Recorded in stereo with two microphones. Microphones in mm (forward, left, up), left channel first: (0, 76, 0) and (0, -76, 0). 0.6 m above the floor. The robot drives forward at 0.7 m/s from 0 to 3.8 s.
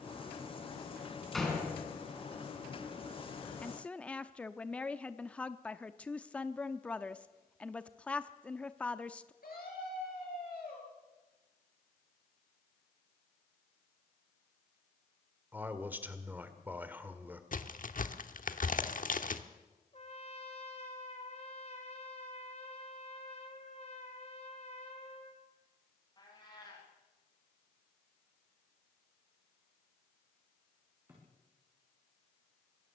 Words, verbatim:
And soon after, when Mary had been hugged by her two sunburned brothers and was clasped in her father's I was tonight by hunger.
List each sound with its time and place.
1.3 s a door slam: centre (ahead or behind), 4.5 m
3.6 s a woman speaking: 10° left (ahead or behind), 0.6 m
9.4 s a scream: 80° left, 9 m
15.5 s a man speaking: 10° right (ahead or behind), 1.8 m
17.5 s a crack: 60° left (ahead or behind), 1.1 m
19.9 s a trumpet: 40° left (ahead or behind), 2.5 m
26.2 s a cat meowing: 30° left (ahead or behind), 7.5 m
31.1 s a thud: 20° right (ahead or behind), 9.5 m